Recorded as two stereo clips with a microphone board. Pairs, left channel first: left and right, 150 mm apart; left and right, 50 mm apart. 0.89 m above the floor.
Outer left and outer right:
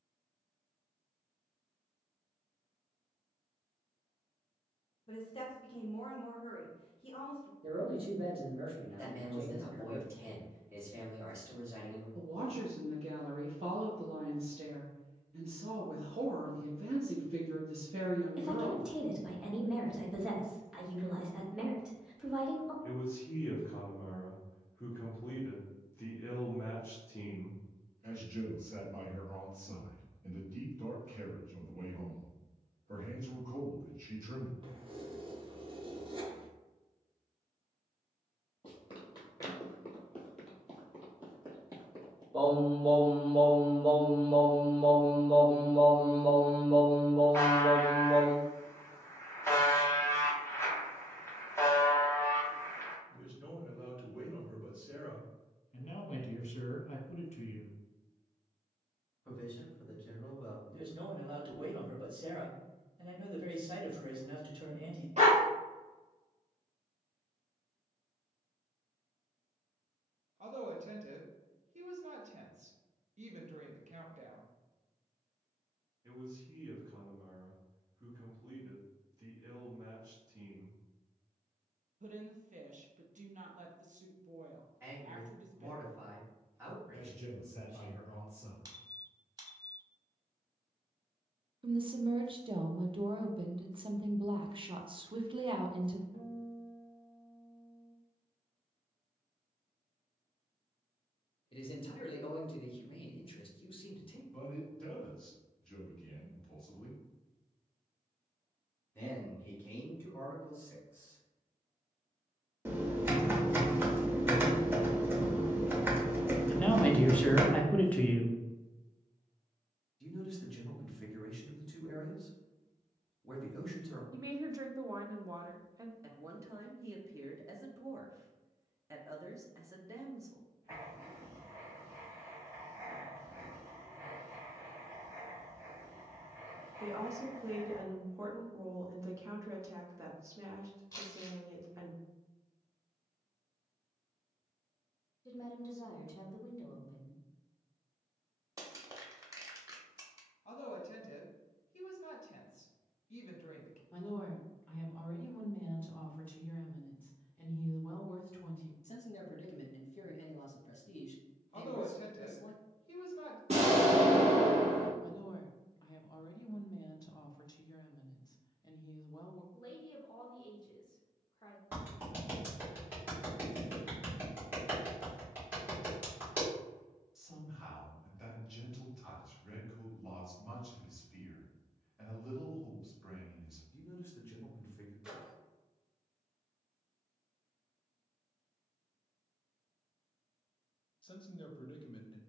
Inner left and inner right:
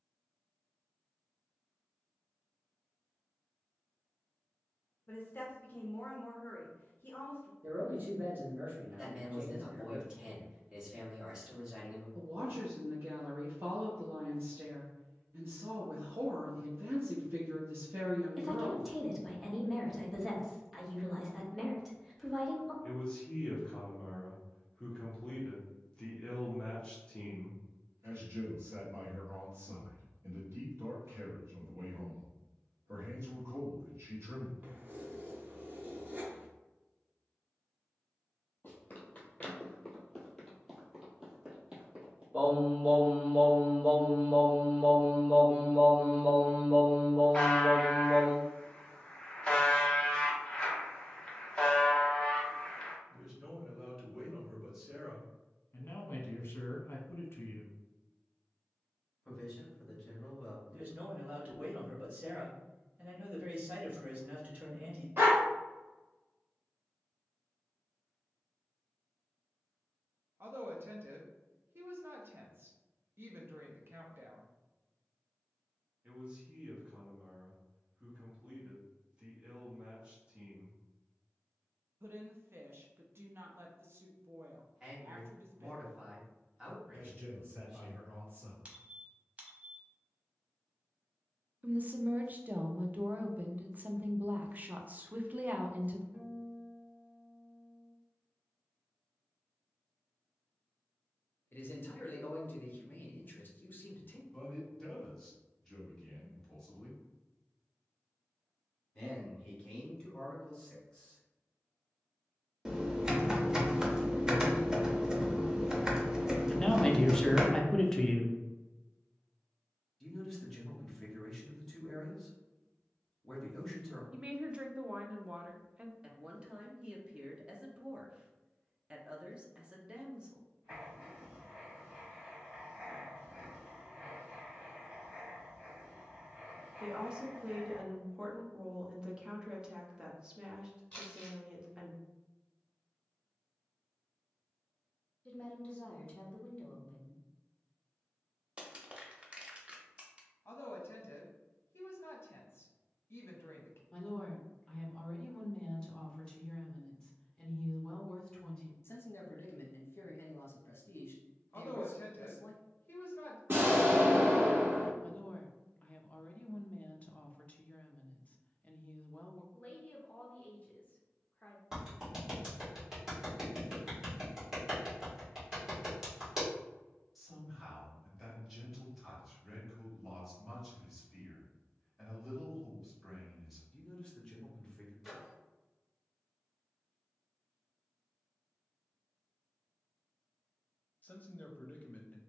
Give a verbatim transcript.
But his steps became more and more hurried. He almost There were only two beds in the nursery That now, man was then Jane's a boy of barely. ten, and his family are still residing in The watchers in the gallery followed the lion's stare and saw with horror the advancing figure of this fair young If I can girl. obtain it by any merit I possess, I utilize that merit, providing o It was he of Connemara who completed the ill-matched team. As Jo sat by her aunt's side in the deep dark carriage on the way home, her hands were cold and she trembled. Bom bom bom bom bom bom bom bom bom bom bom bom bom. There's no one allowed to wait on her but Sarah. And now, my dear sir, I put it to you. Provision for the general well. There's no one allowed to wait on her but Sarah, and I know the very sight of her is enough to turn Auntie. Although attentive, he was not tense, even during the countdown. It was he of Connemara who completed the ill-matched team. Put in the fish, but do not let the soup boil. Angry, After it is mortified, outraged. As Jo sat by her aunt's side. From the submerged dome, a door opened and something black shot swiftly out into the... It is entirely owing to the humane interest you seem to take. But it does, Jo began impulsively. Then he came to Article six. And now, my dear sir, I put it to you. Do you notice the general configuration of the two areas? Where the oceans are... He made her drink the wine and water, and... At one time he appeared as a dwarf, at others as a damsel. They also played an important role in the counterattack that smashed the salient and... Did Madame desire to have the window open? Although attentive, he was not tense, even during the... My lord, I have already one man to offer to your eminence, and he is well worth twenty. Sensing their predicament and fearing any loss of prestige, although attentive, slight... he was not... My lord, I have already one man to offer to your eminence, and he is well worth... Lady of all the ages, cried... Somehow, in that gentle touch, Redcoat lost much of his fear, and a little hope sprang in his... Do you notice the general configuration? Sensing their predicament and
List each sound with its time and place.
5.1 s a woman speaking: 40° left (ahead or behind), 0.7 m
7.6 s a man speaking: 40° right (ahead or behind), 1.0 m
9.0 s a man speaking: 20° right (ahead or behind), 1.8 m
12.2 s a woman speaking: 55° right (ahead or behind), 0.9 m
18.4 s a woman speaking: 5° right (ahead or behind), 1.3 m
22.8 s a man speaking: 15° left (ahead or behind), 0.9 m
28.0 s a man speaking: 70° right (ahead or behind), 1.4 m
34.6 s keys jangling: 40° right (ahead or behind), 0.7 m
38.6 s running footsteps: 40° left (ahead or behind), 1.7 m; by 42.2 s 30° right (ahead or behind), 2 m
42.3 s singing: 35° right (ahead or behind), 1.2 m
47.3 s a buzzer: 20° left (ahead or behind), 0.9 m
53.1 s a man speaking: 10° right (ahead or behind), 1.8 m
55.7 s a man speaking: 50° left (ahead or behind), 0.9 m
59.2 s a man speaking: 10° left (ahead or behind), 1.8 m
60.7 s a man speaking: 35° right (ahead or behind), 1.4 m
65.2 s a dog barking: 50° right (ahead or behind), 1.5 m
70.4 s a woman speaking: 60° right (ahead or behind), 0.8 m
76.0 s a man speaking: 25° right (ahead or behind), 1.6 m
82.0 s a woman speaking: 60° right (ahead or behind), 0.5 m
84.8 s a man speaking: 20° right (ahead or behind), 1.5 m
86.9 s a man speaking: 50° right (ahead or behind), 1.8 m
88.7 s a squeak: 30° right (ahead or behind), 0.9 m
91.6 s a woman speaking: 35° right (ahead or behind), 0.5 m
96.1 s a guitar: 40° right (ahead or behind), 0.6 m
101.5 s a man speaking: 40° left (ahead or behind), 0.8 m
104.3 s a man speaking: 5° left (ahead or behind), 1.9 m
109.0 s a man speaking: 15° left (ahead or behind), 1.8 m
112.7 s typing on a keyboard: 15° right (ahead or behind), 0.7 m
116.5 s a man speaking: 10° left (ahead or behind), 0.6 m
120.0 s a man speaking: centre (ahead or behind), 1.2 m
124.1 s a woman speaking: 25° right (ahead or behind), 0.5 m
126.0 s a woman speaking: 20° right (ahead or behind), 0.6 m
130.7 s writing: 20° right (ahead or behind), 1.3 m
136.8 s a woman speaking: 20° right (ahead or behind), 0.9 m
140.9 s crumpling: 25° left (ahead or behind), 1.7 m
145.2 s a woman speaking: 20° left (ahead or behind), 1.0 m
148.6 s crushing: 25° right (ahead or behind), 0.7 m
150.4 s a woman speaking: 55° left (ahead or behind), 0.9 m
153.9 s a woman speaking: 10° left (ahead or behind), 0.9 m
158.8 s a man speaking: 55° left (ahead or behind), 0.7 m
161.5 s a woman speaking: 40° left (ahead or behind), 1.0 m
163.5 s an explosion: 50° right (ahead or behind), 1.0 m
165.0 s a woman speaking: 30° left (ahead or behind), 0.5 m
169.5 s a woman speaking: 30° left (ahead or behind), 0.7 m
171.7 s a clap: 15° right (ahead or behind), 1.9 m
177.2 s a man speaking: 5° right (ahead or behind), 1.8 m
183.7 s a man speaking: 15° left (ahead or behind), 0.9 m
185.0 s a microwave: 5° right (ahead or behind), 0.8 m
191.0 s a man speaking: 35° left (ahead or behind), 0.6 m